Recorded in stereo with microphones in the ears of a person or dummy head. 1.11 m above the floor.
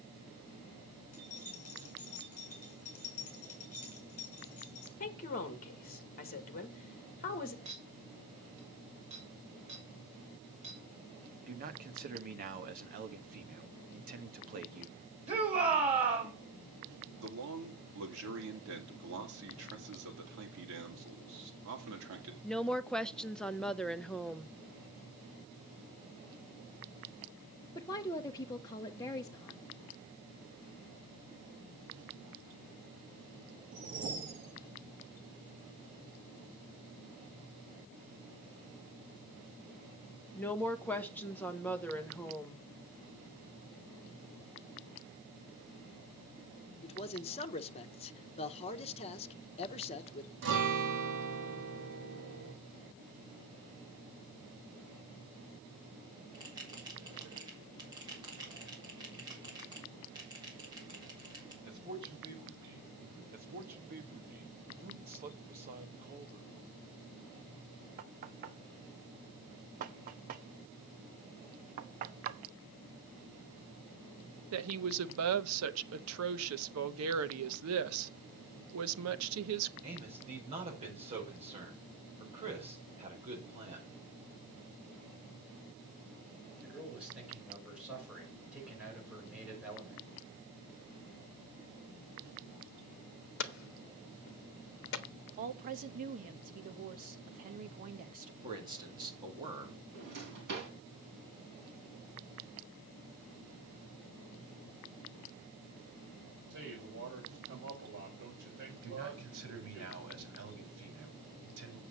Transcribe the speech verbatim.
Take your own case, I said to him. How is it? Do not consider me now as an elegant female, intending to play you. To, uh... The long, luxuriant, and glossy tresses of the Typee damsels often attracted... No more questions on mother and home. But why do other people call it Varys Pond? No more questions on mother and home. It was in some respects the hardest task ever set with... As fortune favored me, as fortune favored me, Reuben slept beside Calder. That he was above such atrocious vulgarity as this was much to his... Amos need not have been so concerned, for Chris had a good plan. The girl was thinking of her suffering, taken out of her native element. All present knew him to be the horse of Henry Poindexter. For instance, a worm... Say, the water's come up a lot, don't you think? Do not consider me now as an elegant female, intending...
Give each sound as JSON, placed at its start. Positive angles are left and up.
{"t": 1.1, "sound": "keys jangling", "side_deg": 30, "distance_m": 4.0}
{"t": 5.0, "sound": "a woman speaking", "side_deg": 40, "distance_m": 1.7}
{"t": 7.7, "sound": "a clink", "side_deg": -35, "distance_m": 3.0}
{"t": 11.5, "sound": "a man speaking", "side_deg": -50, "distance_m": 1.4}
{"t": 15.3, "sound": "a shout", "side_deg": -40, "distance_m": 4.5}
{"t": 17.2, "sound": "a man speaking", "side_deg": -70, "distance_m": 2.5}
{"t": 22.4, "sound": "a woman speaking", "side_deg": 5, "distance_m": 0.6}
{"t": 27.8, "sound": "a woman speaking", "side_deg": 20, "distance_m": 0.6}
{"t": 33.7, "sound": "a whoosh", "side_deg": -45, "distance_m": 1.5}
{"t": 40.4, "sound": "a woman speaking", "side_deg": 10, "distance_m": 1.1}
{"t": 46.8, "sound": "a man speaking", "side_deg": 30, "distance_m": 0.9}
{"t": 50.4, "sound": "a guitar", "side_deg": -70, "distance_m": 3.5}
{"t": 56.3, "sound": "a bell", "side_deg": -25, "distance_m": 4.0}
{"t": 61.6, "sound": "a man speaking", "side_deg": -30, "distance_m": 5.0}
{"t": 63.3, "sound": "a man speaking", "side_deg": -50, "distance_m": 1.7}
{"t": 68.0, "sound": "knocking", "side_deg": -45, "distance_m": 0.9}
{"t": 74.5, "sound": "a woman speaking", "side_deg": -80, "distance_m": 1.0}
{"t": 79.8, "sound": "a man speaking", "side_deg": -35, "distance_m": 5.0}
{"t": 86.6, "sound": "a man speaking", "side_deg": -10, "distance_m": 6.0}
{"t": 93.4, "sound": "hammering", "side_deg": 60, "distance_m": 1.2}
{"t": 95.4, "sound": "a woman speaking", "side_deg": -45, "distance_m": 1.0}
{"t": 98.4, "sound": "a man speaking", "side_deg": -25, "distance_m": 2.5}
{"t": 99.9, "sound": "a drawer", "side_deg": -55, "distance_m": 4.0}
{"t": 106.5, "sound": "a man speaking", "side_deg": -60, "distance_m": 4.5}
{"t": 108.8, "sound": "a man speaking", "side_deg": -80, "distance_m": 4.0}